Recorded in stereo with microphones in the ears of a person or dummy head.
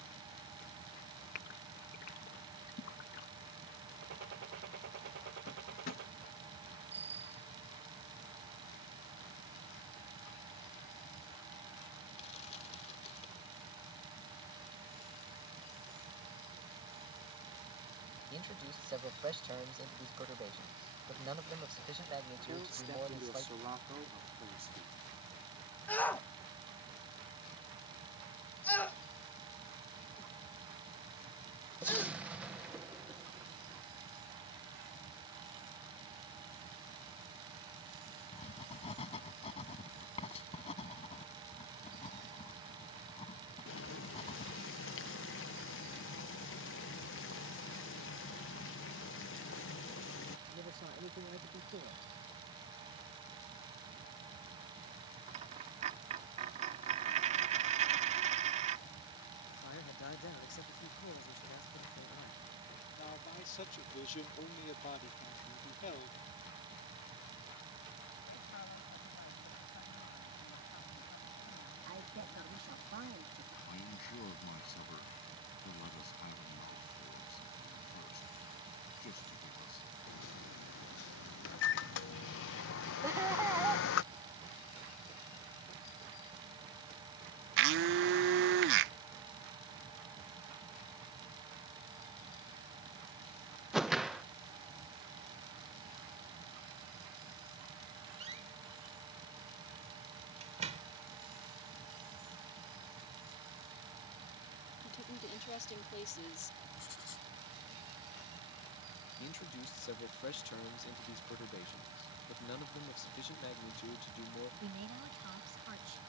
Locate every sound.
1.4 s a gasp: 55° left (ahead or behind)
4.0 s a gunshot: 65° right (ahead or behind)
5.5 s a drawer: 45° left (ahead or behind)
6.9 s a bicycle bell: 40° right (ahead or behind)
12.1 s crushing: 45° left (ahead or behind)
18.3 s a man speaking: 30° right (ahead or behind)
22.5 s a man speaking: 35° right (ahead or behind)
25.9 s a shout: 10° left (ahead or behind)
31.8 s an explosion: 5° right (ahead or behind)
38.3 s writing: 40° left (ahead or behind)
43.7 s boiling: 65° left (ahead or behind)
50.5 s a man speaking: 50° right (ahead or behind)
55.3 s a dropped coin: 45° right (ahead or behind)
59.5 s a man speaking: 75° left (ahead or behind)
63.0 s a man speaking: 50° left (ahead or behind)
68.2 s a woman speaking: 60° left (ahead or behind)
71.8 s a woman speaking: 65° right (ahead or behind)
73.7 s a man speaking: 50° left (ahead or behind)
80.1 s a microwave: 70° left (ahead or behind)
83.0 s laughter: 20° right (ahead or behind)
87.6 s a blender: 65° right (ahead or behind)
93.7 s a whoosh: 5° right (ahead or behind)
98.2 s a door slam: 40° right (ahead or behind)
104.8 s a woman speaking: 45° left (ahead or behind)
106.8 s writing: 70° left (ahead or behind)
109.2 s a man speaking: 70° left (ahead or behind)
114.6 s a woman speaking: 80° right